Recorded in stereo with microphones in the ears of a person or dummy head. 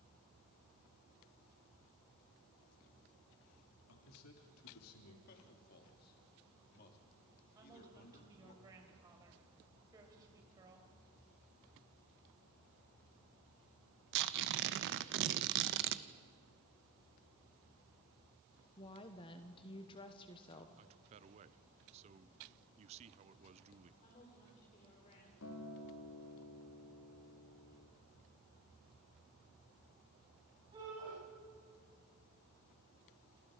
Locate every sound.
3.9 s a man speaking: 85° left, 2.5 m
5.3 s a man speaking: 50° left (ahead or behind), 3.5 m
7.5 s a woman speaking: 15° right (ahead or behind), 5.5 m
14.1 s tearing paper: 60° right (ahead or behind), 0.8 m
18.8 s a woman speaking: 25° left (ahead or behind), 1.1 m
20.8 s a man speaking: 35° right (ahead or behind), 0.8 m
24.0 s a woman speaking: 40° left (ahead or behind), 3.5 m
25.4 s a guitar: 85° left, 3.5 m
30.7 s a shout: 25° right (ahead or behind), 9 m